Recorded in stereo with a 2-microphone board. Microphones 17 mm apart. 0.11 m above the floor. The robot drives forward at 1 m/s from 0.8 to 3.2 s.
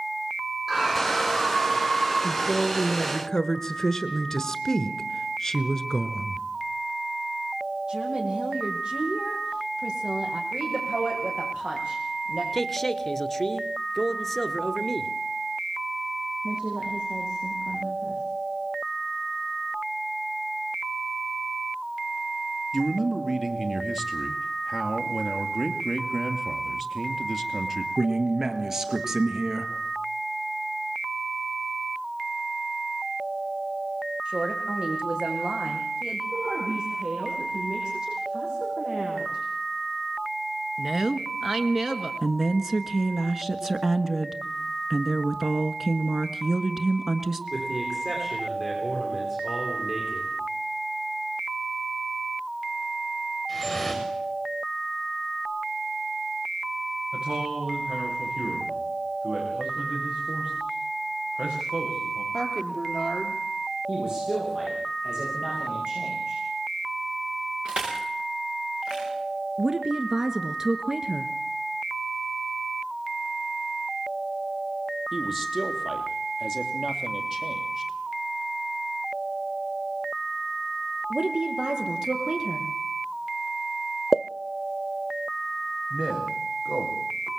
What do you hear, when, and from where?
0.7 s a scream: 20° right (ahead or behind), 6 m; by 2.8 s 30° right (ahead or behind), 4 m
2.2 s a woman speaking: 20° left (ahead or behind), 1.5 m; by 6.4 s 25° left (ahead or behind), 1.2 m
7.9 s a woman speaking: 55° right (ahead or behind), 4.5 m
10.5 s a woman speaking: 65° right (ahead or behind), 7 m
12.5 s a man speaking: 5° left (ahead or behind), 1.6 m
16.4 s a woman speaking: 55° right (ahead or behind), 6.5 m
22.7 s a man speaking: 20° right (ahead or behind), 2.5 m
28.0 s a man speaking: 30° right (ahead or behind), 1.9 m
34.2 s a woman speaking: 70° right (ahead or behind), 5.5 m
36.3 s a woman speaking: 50° right (ahead or behind), 7 m
40.8 s a man speaking: 25° right (ahead or behind), 1.6 m
42.2 s a woman speaking: 20° right (ahead or behind), 1.3 m
47.5 s a man speaking: 20° right (ahead or behind), 9 m
53.5 s dripping: 5° right (ahead or behind), 5.5 m
57.1 s a man speaking: 75° right (ahead or behind), 9.5 m
62.3 s a woman speaking: 15° right (ahead or behind), 3.5 m
63.9 s a man speaking: 50° right (ahead or behind), 10 m
67.7 s crushing: 55° right (ahead or behind), 8 m
69.6 s a woman speaking: 35° right (ahead or behind), 1.3 m
75.1 s a man speaking: 20° right (ahead or behind), 3.5 m
81.1 s a woman speaking: 55° right (ahead or behind), 3.5 m
84.1 s a pop: 25° left (ahead or behind), 0.6 m
85.9 s a man speaking: 80° right, 6.5 m